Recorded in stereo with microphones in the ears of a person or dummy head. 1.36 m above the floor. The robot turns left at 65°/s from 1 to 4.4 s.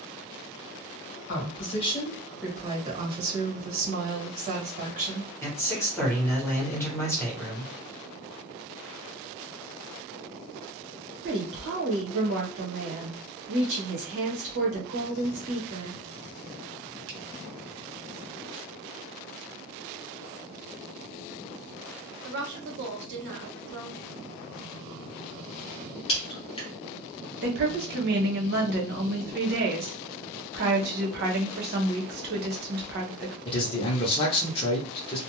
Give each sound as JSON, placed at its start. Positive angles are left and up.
{"t": 1.3, "sound": "a woman speaking", "azimuth_deg": 65, "distance_m": 1.4}
{"t": 5.4, "sound": "a man speaking", "side_deg": 15, "distance_m": 1.1}
{"t": 11.2, "sound": "a woman speaking", "side_deg": -65, "distance_m": 0.9}
{"t": 17.1, "sound": "a finger snap", "side_deg": -75, "distance_m": 0.8}
{"t": 22.2, "sound": "a woman speaking", "side_deg": -65, "distance_m": 0.9}
{"t": 26.1, "sound": "a crack", "side_deg": 30, "distance_m": 0.8}
{"t": 27.4, "sound": "a woman speaking", "side_deg": -55, "distance_m": 0.8}
{"t": 33.5, "sound": "a man speaking", "side_deg": 30, "distance_m": 0.5}